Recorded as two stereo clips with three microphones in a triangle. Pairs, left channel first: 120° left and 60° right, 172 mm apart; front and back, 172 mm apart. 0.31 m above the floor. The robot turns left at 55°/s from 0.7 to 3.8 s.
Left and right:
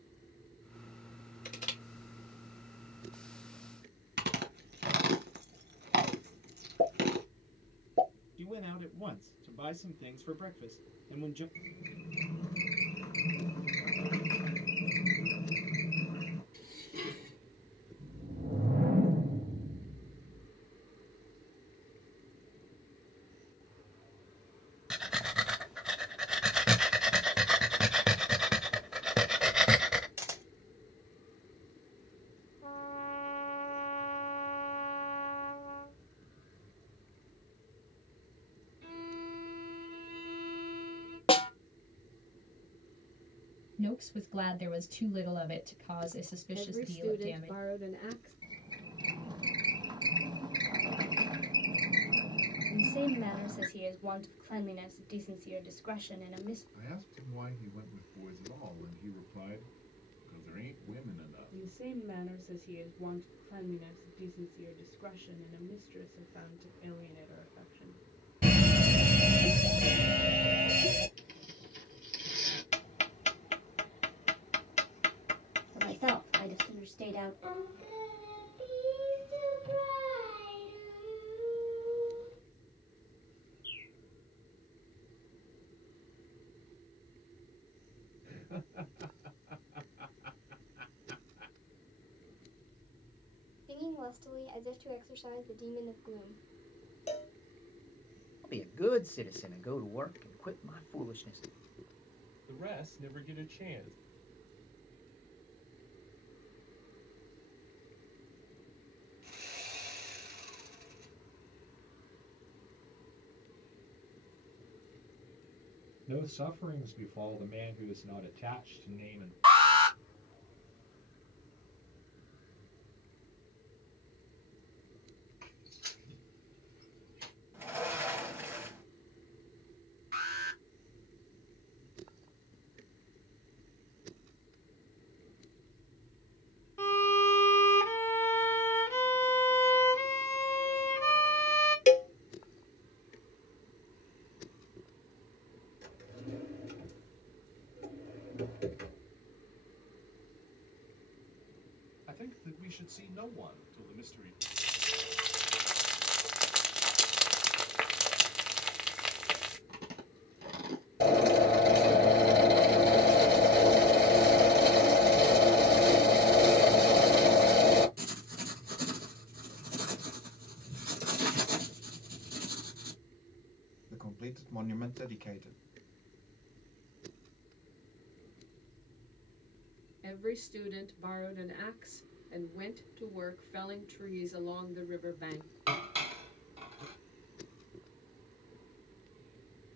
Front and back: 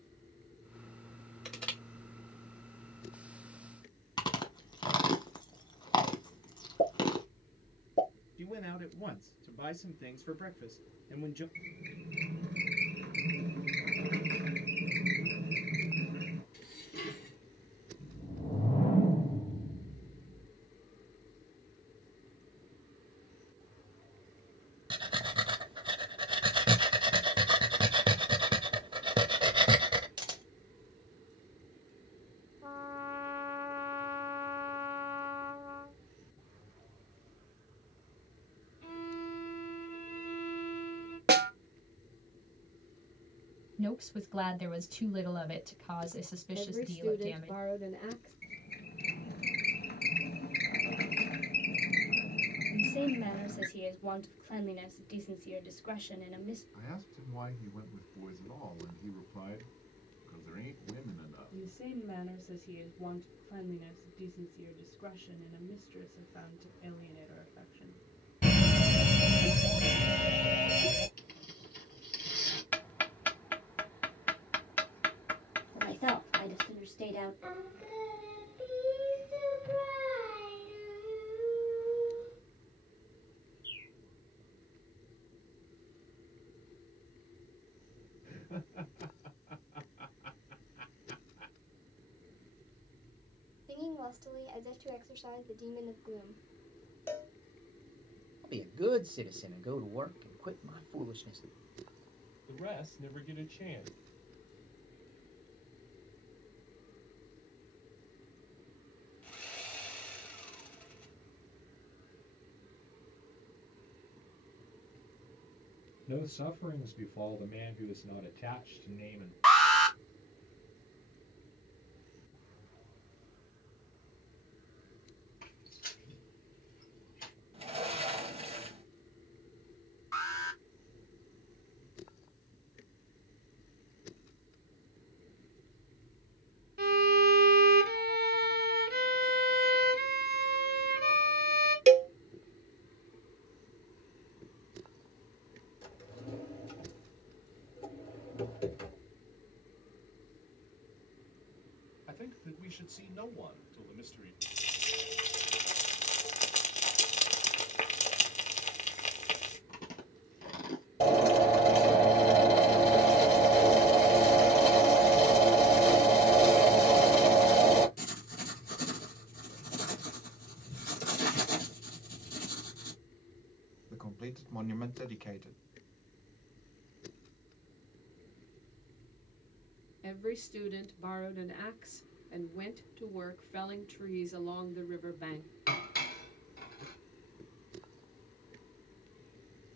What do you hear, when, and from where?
1.4 s crushing: 95° left, 3 m; by 1.8 s 75° left, 3 m
4.2 s chewing: 65° right, 1.0 m
6.8 s a pop: 40° right, 3 m
8.4 s a man speaking: 10° right, 2.5 m
11.6 s a squeak: 170° right, 1.1 m
16.5 s dishes clattering: 30° right, 4 m
18.0 s a whoosh: 45° right, 1.7 m
24.9 s breathing: 145° right, 0.8 m
30.2 s a camera shutter: 130° right, 1.4 m
32.6 s a trumpet: 110° left, 0.8 m
38.8 s a violin: 45° right, 4.5 m
41.3 s a snare drum: 175° left, 0.5 m
43.8 s a woman speaking: 90° right, 2.5 m
46.5 s a woman speaking: 55° right, 3 m
48.4 s a squeak: 5° left, 0.7 m
52.7 s a woman speaking: 35° right, 3 m
56.7 s a man speaking: 65° right, 4 m
61.5 s a woman speaking: 65° right, 3.5 m
68.4 s a fire alarm: 35° right, 3.5 m
71.2 s tearing paper: 25° right, 4 m
72.7 s ticking: 75° left, 0.7 m
75.8 s a woman speaking: 35° right, 2 m
77.4 s singing: 100° right, 1.4 m
83.6 s a bird: 55° left, 0.7 m
88.2 s laughter: 45° right, 4 m
93.7 s a woman speaking: 115° right, 1.9 m
97.1 s a cowbell: 75° left, 0.8 m
98.4 s a man speaking: 175° right, 1.0 m
102.5 s a man speaking: 40° right, 4.5 m
109.2 s sawing: 80° right, 2.5 m
116.1 s a man speaking: 20° right, 2.5 m
119.4 s an alarm: 90° right, 2.5 m
125.4 s footsteps: 35° right, 1.9 m
127.5 s a sliding door: 135° right, 1.2 m
130.1 s an alarm: 75° right, 2 m
136.8 s a violin: 165° right, 1.1 m
141.9 s a cowbell: 145° left, 0.6 m
145.8 s a drawer: 60° right, 3.5 m
152.1 s a man speaking: 30° right, 3 m
154.4 s frying: 25° left, 0.9 m
159.7 s chewing: 40° right, 3 m
161.0 s a drill: 50° right, 4.5 m
168.0 s writing: 35° right, 2.5 m
173.9 s a man speaking: 85° right, 2.5 m
180.0 s a woman speaking: 45° right, 4 m
185.7 s dishes clattering: 10° right, 1.6 m